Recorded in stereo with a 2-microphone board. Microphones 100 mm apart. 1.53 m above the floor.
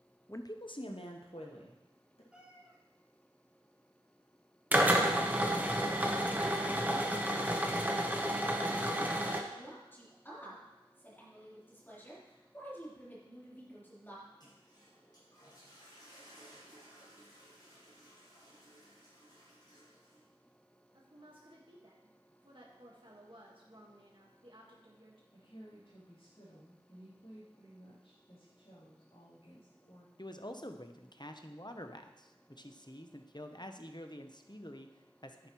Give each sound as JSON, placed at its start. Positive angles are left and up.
{"t": 0.3, "sound": "a woman speaking", "side_deg": 25, "distance_m": 0.5}
{"t": 2.3, "sound": "a cat meowing", "side_deg": -10, "distance_m": 3.5}
{"t": 4.7, "sound": "a drill", "side_deg": -15, "distance_m": 1.0}
{"t": 9.5, "sound": "a woman speaking", "side_deg": 20, "distance_m": 3.5}
{"t": 14.4, "sound": "a toilet flushing", "side_deg": 45, "distance_m": 5.0}
{"t": 20.9, "sound": "a woman speaking", "side_deg": -55, "distance_m": 1.6}
{"t": 25.3, "sound": "a woman speaking", "side_deg": 80, "distance_m": 3.5}
{"t": 30.2, "sound": "a man speaking", "side_deg": 45, "distance_m": 0.8}